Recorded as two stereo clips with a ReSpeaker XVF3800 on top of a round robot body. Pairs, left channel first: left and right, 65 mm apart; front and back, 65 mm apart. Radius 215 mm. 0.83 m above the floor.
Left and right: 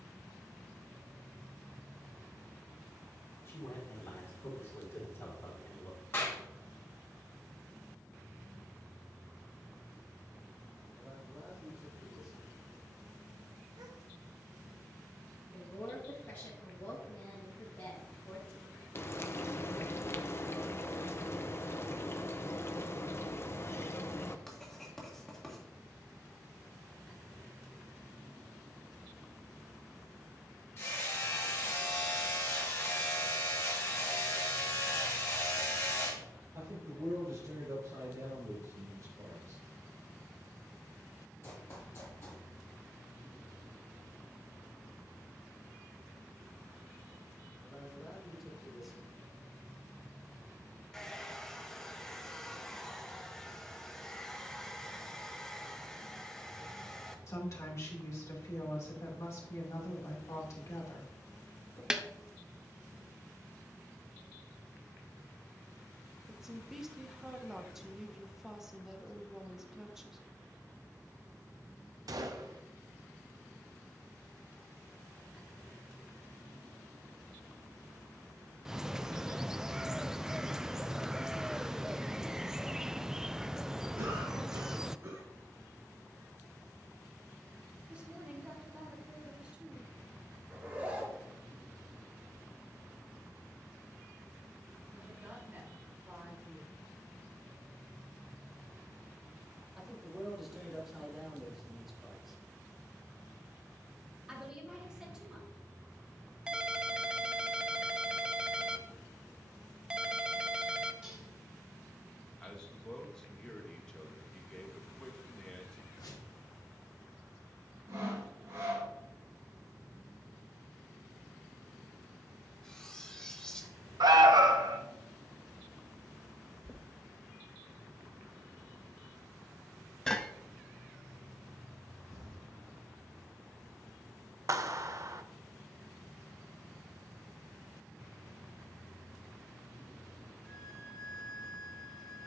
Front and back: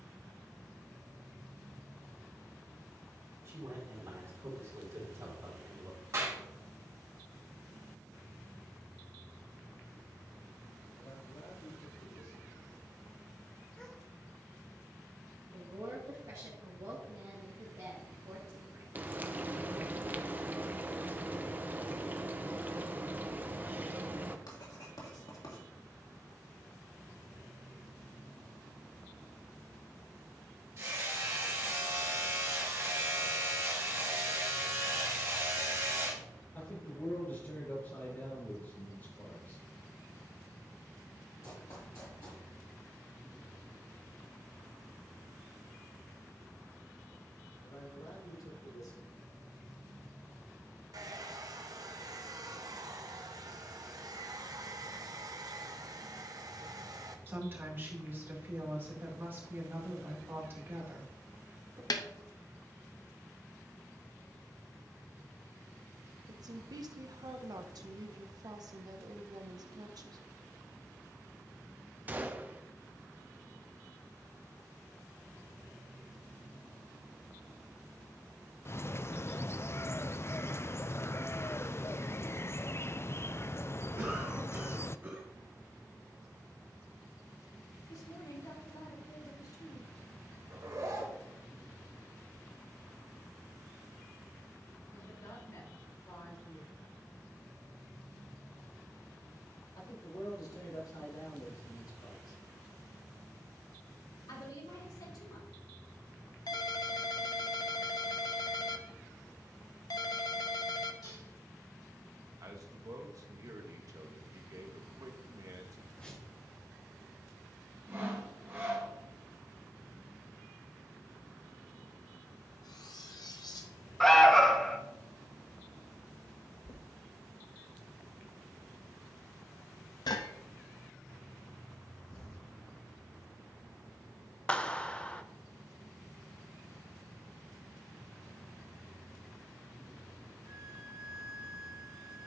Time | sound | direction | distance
3.5 | a man speaking | 135° left | 4 m
6.1 | a clap | 140° left | 2.5 m
11.0 | a man speaking | 15° right | 3 m
13.8 | a gasp | 80° right | 1.1 m
15.5 | a woman speaking | 145° left | 2.0 m
18.9 | frying | 125° left | 0.9 m
24.5 | writing | 5° left | 2.5 m
30.8 | hammering | 135° left | 2.5 m
36.5 | a man speaking | 50° right | 4.5 m
41.4 | running footsteps | 40° left | 2 m
47.6 | a man speaking | 5° right | 4.5 m
50.9 | a hair dryer | 170° left | 1.0 m
57.3 | a woman speaking | 125° left | 2.5 m
61.9 | a snare drum | 10° right | 0.8 m
66.3 | a woman speaking | 175° right | 1.3 m
72.1 | a gunshot | 115° right | 0.7 m
78.7 | a bird | 10° right | 0.5 m
84.0 | a cough | 125° right | 2 m
87.9 | a woman speaking | 20° right | 3 m
90.5 | a zipper | 155° right | 2.5 m
94.9 | a woman speaking | 30° right | 3.5 m
99.8 | a man speaking | 5° right | 3.5 m
104.3 | a woman speaking | 10° right | 4 m
106.5 | a ringtone | 15° right | 0.8 m
111.0 | dishes clattering | 15° right | 3.5 m
112.4 | a man speaking | 165° left | 1.5 m
116.0 | a whoosh | 75° left | 1.5 m
117.9 | sawing | 120° right | 3 m
122.6 | cutlery clinking | 10° left | 0.9 m
124.0 | an alarm | 80° right | 0.7 m
126.7 | knocking | 10° left | 0.6 m
132.1 | an explosion | 70° right | 1.2 m
134.5 | a clap | 70° right | 0.8 m
140.4 | a violin | 150° left | 3 m